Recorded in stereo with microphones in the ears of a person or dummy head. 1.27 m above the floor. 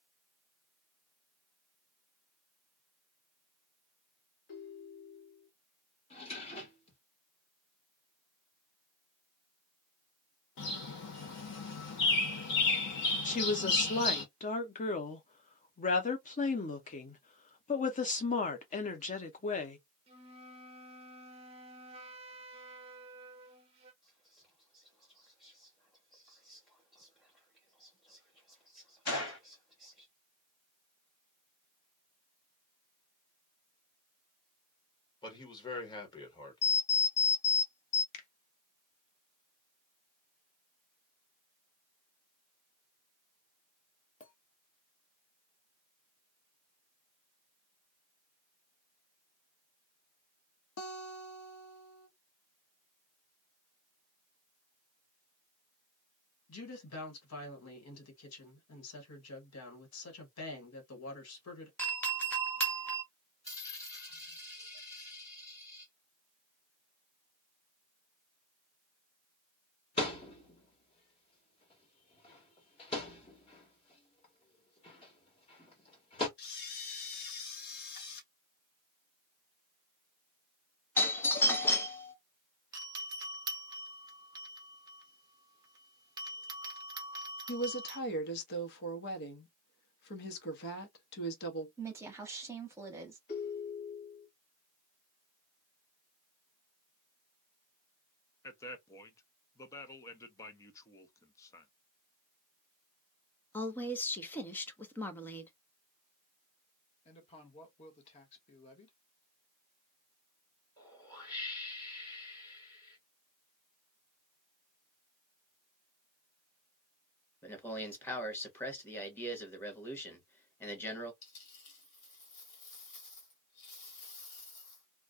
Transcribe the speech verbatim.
She was a slight, dark girl, rather plain-looking, but with a smart, energetic way. But he was very happy at heart. Judith bounced violently into the kitchen and set her jug down with such a bang that the water spurted. He was attired as though for a wedding, from his cravat to his double... Mitya, how shameful it is. At that point, the battle ended by mutual consent. Always she finished with marmalade. And upon what will the tax be levied? But Napoleon's power suppressed the ideas of the revolution, and the general...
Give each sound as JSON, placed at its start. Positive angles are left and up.
{"t": 4.5, "sound": "a ringtone", "side_deg": 55, "distance_m": 1.3}
{"t": 6.1, "sound": "a drawer", "side_deg": 30, "distance_m": 1.2}
{"t": 10.6, "sound": "a bird", "side_deg": 60, "distance_m": 0.8}
{"t": 13.2, "sound": "a woman speaking", "side_deg": 40, "distance_m": 0.6}
{"t": 20.1, "sound": "a flute", "side_deg": -25, "distance_m": 0.5}
{"t": 24.0, "sound": "whispering", "side_deg": 0, "distance_m": 0.7}
{"t": 29.1, "sound": "a gunshot", "side_deg": 70, "distance_m": 1.3}
{"t": 35.2, "sound": "a man speaking", "side_deg": 20, "distance_m": 1.3}
{"t": 36.6, "sound": "an alarm clock", "side_deg": 65, "distance_m": 1.5}
{"t": 38.1, "sound": "a finger snap", "side_deg": 35, "distance_m": 0.7}
{"t": 44.2, "sound": "a clink", "side_deg": 35, "distance_m": 0.9}
{"t": 50.8, "sound": "a guitar", "side_deg": 70, "distance_m": 0.6}
{"t": 56.5, "sound": "a woman speaking", "side_deg": 80, "distance_m": 1.4}
{"t": 61.8, "sound": "a doorbell", "side_deg": 10, "distance_m": 0.5}
{"t": 63.5, "sound": "a dropped coin", "side_deg": 20, "distance_m": 1.1}
{"t": 70.0, "sound": "a thud", "side_deg": 30, "distance_m": 1.2}
{"t": 76.4, "sound": "a camera shutter", "side_deg": 50, "distance_m": 1.1}
{"t": 81.0, "sound": "a doorbell", "side_deg": 10, "distance_m": 0.5}
{"t": 82.7, "sound": "a doorbell", "side_deg": -20, "distance_m": 0.8}
{"t": 87.5, "sound": "a woman speaking", "side_deg": 50, "distance_m": 0.9}
{"t": 91.8, "sound": "a woman speaking", "side_deg": -10, "distance_m": 0.8}
{"t": 93.3, "sound": "a ringtone", "side_deg": 50, "distance_m": 1.3}
{"t": 98.4, "sound": "a man speaking", "side_deg": 10, "distance_m": 0.6}
{"t": 103.5, "sound": "a woman speaking", "side_deg": 5, "distance_m": 0.6}
{"t": 107.0, "sound": "a man speaking", "side_deg": 35, "distance_m": 1.2}
{"t": 110.8, "sound": "a whoosh", "side_deg": 15, "distance_m": 1.2}
{"t": 117.4, "sound": "a man speaking", "side_deg": 10, "distance_m": 1.1}
{"t": 121.2, "sound": "a dropped coin", "side_deg": 60, "distance_m": 1.5}